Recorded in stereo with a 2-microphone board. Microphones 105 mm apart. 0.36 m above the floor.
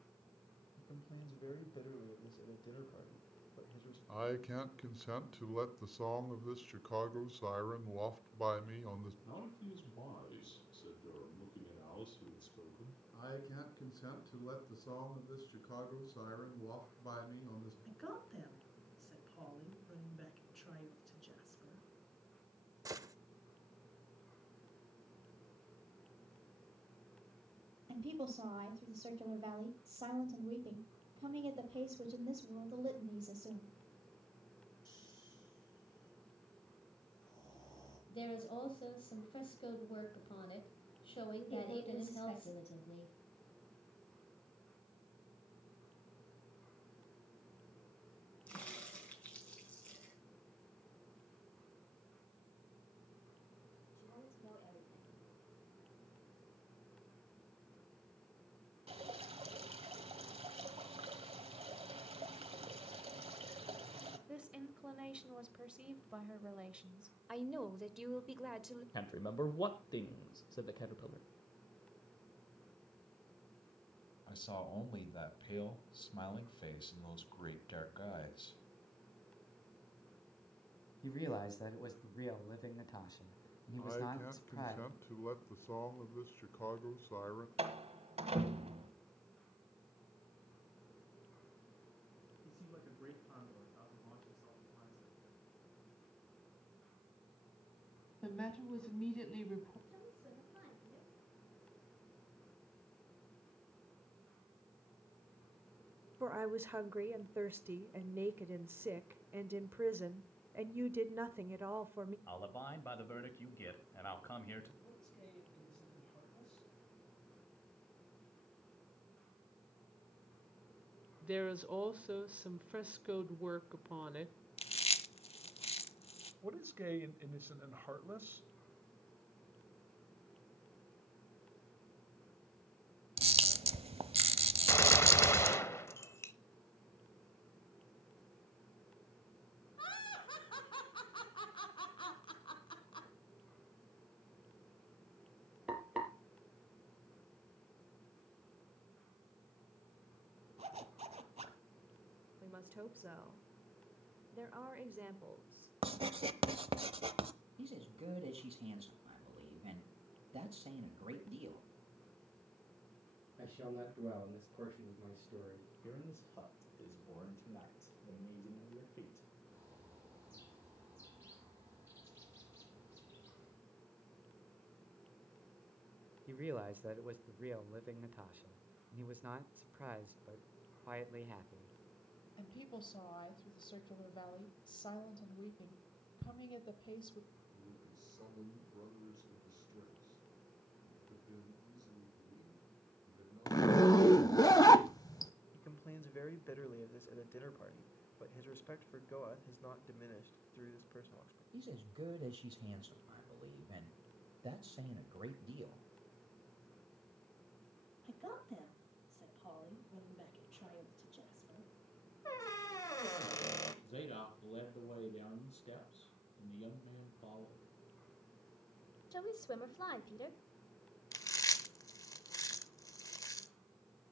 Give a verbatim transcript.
He complains very bitterly of this at a dinner party, but his response... I can't consent to let the song of this Chicago siren waft by me on this... Now if he is wise, said Durham, looking at Alice, who had spoken. I can't consent to let the song of this Chicago siren waft by me on this... I got them, said Polly, running back in triumph to Jasper. And people saw I through the circular valley, silent and weeping, coming at the pace which in this world the litanies assume. There is also some frescoed work upon it, showing that it is speculatively. She wanted to know everything. This inclination was perceived by her relations. I know that you will be glad to... Can't remember what things, said the caterpillar. I saw only that pale, smiling face and those great dark eyes. He realized that it was the real, living Natasha, and he was I not can't surprised. consent to let the song of this Chicago siren... He seemed like a great condor about to launch himself upon his victim. The matter was immediately reported. For I was hungry and thirsty and naked and sick and in prison, and you did nothing at all for me. I'll abide by the verdict you give, and I'll come here to... What's gay and innocent and heartless? There is also some frescoed work upon it. What is gay and innocent and heartless? We must hope so. There are examples. He's as good as he's handsome, I believe, and that's saying a great deal. I shall not dwell on this portion of my story. Here in this hut is born tonight the maiden of your fate. He realized that it was the real, living Natasha, and he was not surprised, but quietly happy. And people saw I through the circular valley, silent and weeping, coming at the pace with... With the sullen brothers of distress. It could have been easily believed. He had not... He complains very bitterly of this at a dinner party, but his respect for Goa has not diminished through this personal experience. He's as good as she's handsome, I believe, and that's saying a great deal. I got them, said Polly, running back in triumph to Jasper. Zadok led the way down the steps, and the young man followed. Shall we swim or fly, Peter?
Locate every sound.
0.8 s a man speaking: 45° left (ahead or behind), 1.8 m
4.1 s a man speaking: centre (ahead or behind), 1.2 m
9.2 s a man speaking: 45° left (ahead or behind), 8 m
13.1 s a man speaking: 35° left (ahead or behind), 4.5 m
17.9 s a woman speaking: centre (ahead or behind), 5 m
22.9 s a gunshot: 30° right (ahead or behind), 0.5 m
27.9 s a woman speaking: 45° right (ahead or behind), 2 m
34.9 s snoring: 40° left (ahead or behind), 9 m
38.1 s a woman speaking: 50° left (ahead or behind), 2.5 m
41.5 s a woman speaking: 65° left (ahead or behind), 2 m
48.5 s a crack: 15° left (ahead or behind), 4 m
54.0 s a woman speaking: 20° left (ahead or behind), 7.5 m
58.9 s dripping: 60° right (ahead or behind), 1.6 m
64.3 s a woman speaking: 10° right (ahead or behind), 1.4 m
67.3 s a woman speaking: centre (ahead or behind), 1.2 m
68.9 s a man speaking: 40° left (ahead or behind), 1.1 m
74.3 s a man speaking: 45° left (ahead or behind), 2 m
81.0 s a man speaking: 35° left (ahead or behind), 2.5 m
83.8 s a man speaking: 20° left (ahead or behind), 0.8 m
87.6 s a door slam: 65° right (ahead or behind), 1.8 m
92.4 s a man speaking: centre (ahead or behind), 3.5 m
98.2 s a woman speaking: 5° left (ahead or behind), 1.9 m
99.9 s a woman speaking: 15° right (ahead or behind), 6 m
106.2 s a woman speaking: 20° right (ahead or behind), 0.9 m
112.3 s a man speaking: 20° left (ahead or behind), 2.5 m
114.8 s a man speaking: 10° left (ahead or behind), 8 m
121.2 s a woman speaking: 10° right (ahead or behind), 1.0 m
124.6 s chewing: 65° left (ahead or behind), 0.6 m
126.4 s a man speaking: 20° right (ahead or behind), 1.2 m
133.2 s a camera shutter: 60° right (ahead or behind), 0.6 m
134.7 s a gunshot: 25° left (ahead or behind), 0.5 m
139.8 s laughter: 50° left (ahead or behind), 3 m
145.7 s frying: 10° right (ahead or behind), 4.5 m
150.6 s a zipper: 75° right (ahead or behind), 1.2 m
152.4 s a woman speaking: 15° right (ahead or behind), 0.8 m
155.8 s writing: 55° right (ahead or behind), 0.9 m
157.6 s a man speaking: 55° right (ahead or behind), 2.5 m
163.4 s a man speaking: 25° right (ahead or behind), 6 m
165.8 s a man speaking: 25° left (ahead or behind), 7 m
169.5 s a bird: 20° right (ahead or behind), 8.5 m
176.3 s a man speaking: 15° right (ahead or behind), 0.9 m
182.4 s a woman speaking: 45° left (ahead or behind), 1.9 m
186.2 s ticking: 10° right (ahead or behind), 2 m
187.5 s a man speaking: 35° right (ahead or behind), 7 m
193.5 s a zipper: 35° left (ahead or behind), 0.7 m
195.5 s a man speaking: 20° left (ahead or behind), 1.0 m
201.5 s a man speaking: 40° right (ahead or behind), 1.4 m
208.0 s a woman speaking: centre (ahead or behind), 9.5 m
212.2 s a squeak: 35° left (ahead or behind), 1.2 m
213.8 s a man speaking: 75° left (ahead or behind), 4 m
219.1 s a woman speaking: 40° left (ahead or behind), 1.2 m
221.1 s chewing: 30° left (ahead or behind), 0.9 m